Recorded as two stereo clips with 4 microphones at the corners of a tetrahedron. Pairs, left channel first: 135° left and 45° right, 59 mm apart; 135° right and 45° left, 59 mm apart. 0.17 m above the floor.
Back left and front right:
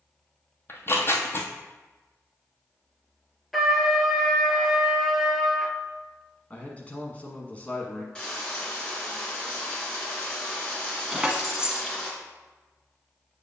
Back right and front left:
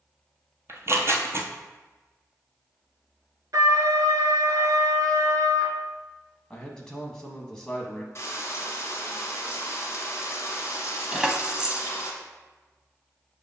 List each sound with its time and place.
0.7 s tearing paper: 85° left, 1.1 m
3.5 s a trumpet: 45° left, 0.8 m
6.5 s a man speaking: 160° left, 1.1 m
8.2 s frying: 160° right, 1.8 m
11.1 s keys jangling: straight ahead, 0.7 m